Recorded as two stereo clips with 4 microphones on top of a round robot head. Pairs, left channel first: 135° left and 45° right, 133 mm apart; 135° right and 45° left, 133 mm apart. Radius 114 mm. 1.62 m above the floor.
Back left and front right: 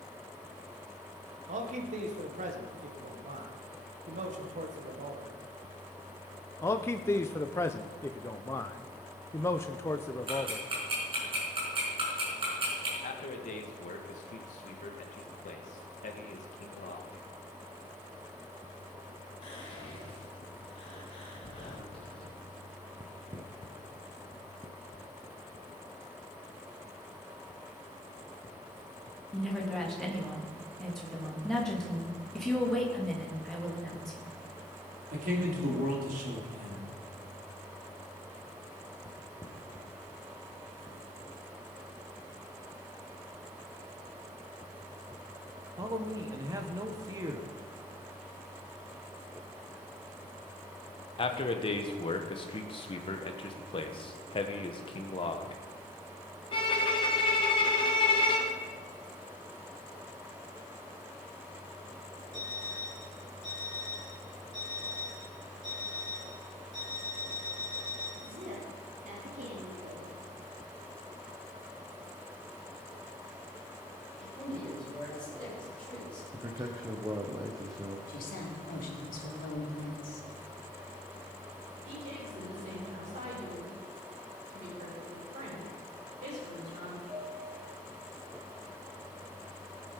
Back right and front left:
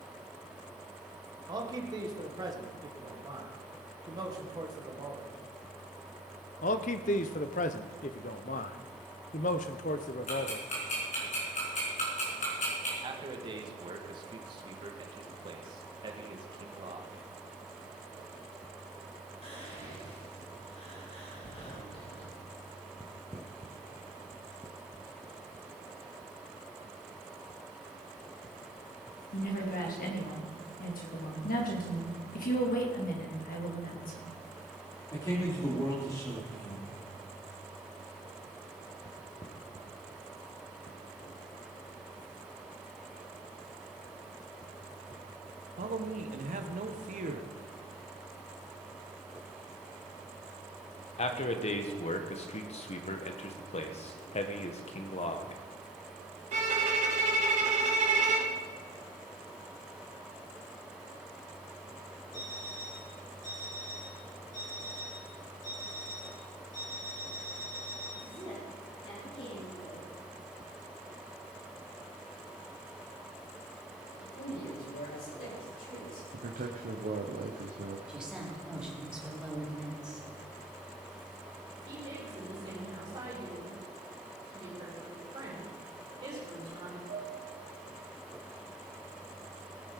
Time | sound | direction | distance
1.5 | a man speaking | 15° right | 1.9 m
6.6 | a man speaking | 155° right | 0.7 m
10.3 | ticking | 100° right | 4.5 m
13.0 | a man speaking | 100° left | 1.7 m
19.4 | whispering | straight behind | 3.5 m
23.0 | footsteps | 35° right | 1.7 m
29.3 | a woman speaking | 140° right | 3.5 m
35.1 | a man speaking | 65° right | 3 m
39.0 | footsteps | 175° right | 2.5 m
45.8 | a man speaking | 20° left | 1.4 m
51.2 | a man speaking | 175° right | 1.3 m
56.5 | a violin | 80° left | 1.9 m
62.3 | an alarm clock | 105° right | 6 m
68.2 | a woman speaking | 75° right | 3 m
74.2 | a man speaking | 145° right | 7.5 m
76.3 | a man speaking | 20° left | 1.0 m
78.1 | a woman speaking | 130° left | 3 m
81.8 | a woman speaking | 10° right | 6 m
87.1 | a piano | 15° left | 2.5 m